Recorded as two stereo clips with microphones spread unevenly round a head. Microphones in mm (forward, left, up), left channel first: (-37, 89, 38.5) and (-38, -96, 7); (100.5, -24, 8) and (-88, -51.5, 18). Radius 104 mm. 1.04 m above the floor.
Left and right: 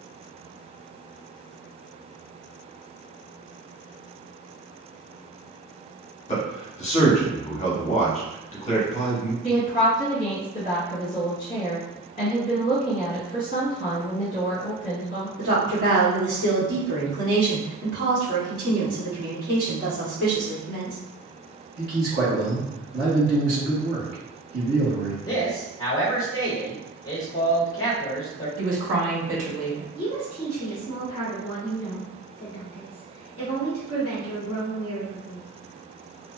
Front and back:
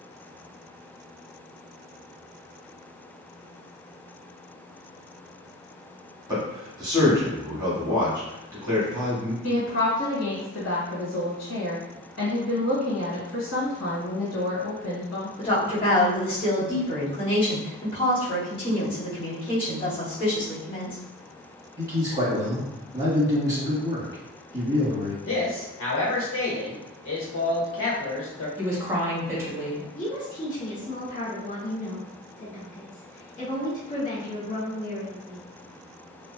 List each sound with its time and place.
6.3 s a man speaking: 125° left, 0.9 m
9.4 s a woman speaking: 30° left, 1.1 m
15.4 s a woman speaking: 55° right, 1.5 m
21.8 s a man speaking: 100° right, 1.7 m
25.2 s a man speaking: 15° left, 1.0 m
28.6 s a woman speaking: 95° right, 1.2 m
29.9 s a woman speaking: 40° right, 1.7 m